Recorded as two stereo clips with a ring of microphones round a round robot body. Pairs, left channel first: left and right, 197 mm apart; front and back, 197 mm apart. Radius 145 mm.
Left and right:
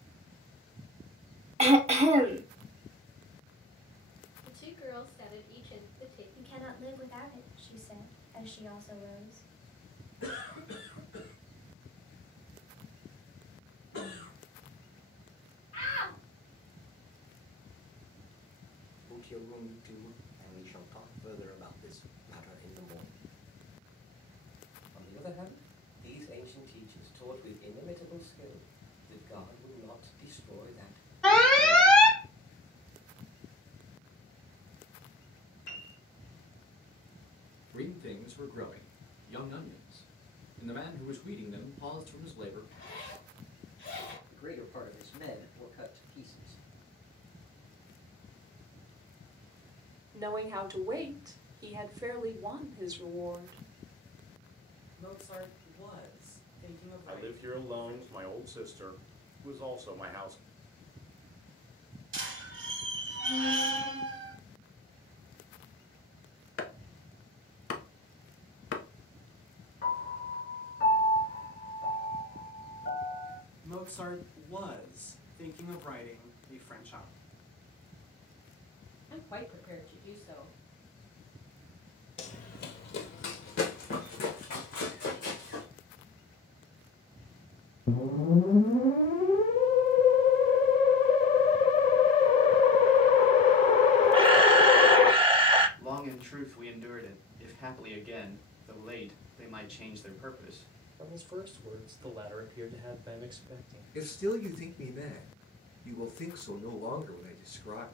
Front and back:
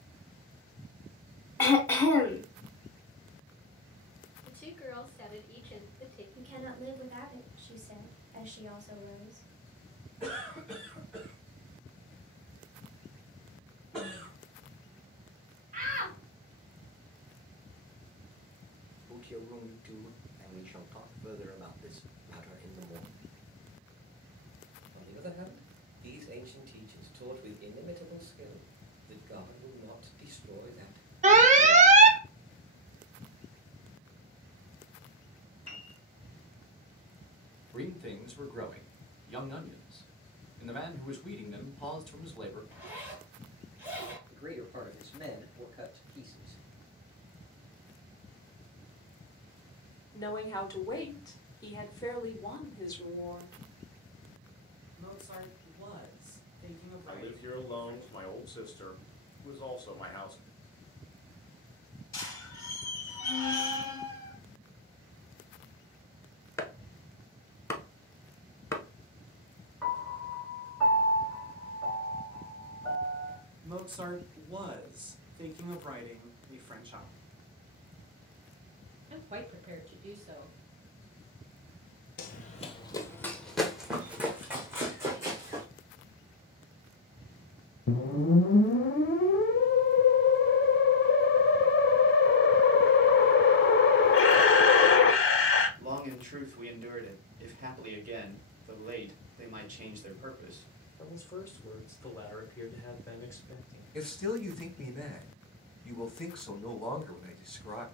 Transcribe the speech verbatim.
The two girls started each in the tea. You cannot live without it, she said, as she also rose. Ow! Go to your room, Duma, and we shall talk further about this matter in the morning. On the other hand, these ancient teachers taught with inimitable skill that God will not destroy that. Green things were growing, young onions, and the man who was weeding them paused from his labor. The greater part of his men were cut to pieces. Knowing how to wait, he had fairly won his reward. Mozart was thinking of writing. I live here alone with my old sister, who is also my housemate. Mozart was thinking of writing a French opera. I'm quite prepared to do so. Long in truth we endured it, if happily again, though late, they might change their purpose. From his first words, the latter appeared to have been expecting. If still you think me mad, you will think so no longer when I describe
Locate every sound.
1.6 s throat clearing: 70° right, 0.8 m
4.5 s a woman speaking: 70° left, 1.1 m
6.3 s a woman speaking: straight behind, 1.5 m
10.2 s a cough: 85° left, 1.9 m
15.7 s a shout: 140° left, 1.7 m
19.1 s a man speaking: 110° left, 1.1 m
24.9 s a man speaking: 165° left, 1.3 m
31.2 s an alarm: 175° left, 0.6 m
35.7 s a piano: 120° left, 2 m
37.7 s a man speaking: 85° left, 2.0 m
42.7 s a zipper: 100° left, 1.8 m
44.3 s a man speaking: 120° left, 1.6 m
50.1 s a woman speaking: 45° right, 1.0 m
55.0 s a man speaking: 125° left, 2.0 m
57.1 s a man speaking: 40° right, 0.9 m
62.1 s a squeak: 75° right, 0.8 m
66.6 s chopping: 75° left, 1.0 m
69.8 s a piano: 85° left, 2.5 m
73.6 s a man speaking: 165° left, 1.1 m
79.1 s a woman speaking: 155° left, 1.0 m
82.2 s running footsteps: 30° left, 0.6 m; by 85.7 s 105° left, 2 m
87.9 s a whoosh: 35° left, 0.6 m
94.1 s a camera shutter: 25° right, 0.6 m
95.8 s a man speaking: 175° right, 1.3 m
101.0 s a man speaking: 60° right, 1.0 m
103.9 s a man speaking: 85° left, 2 m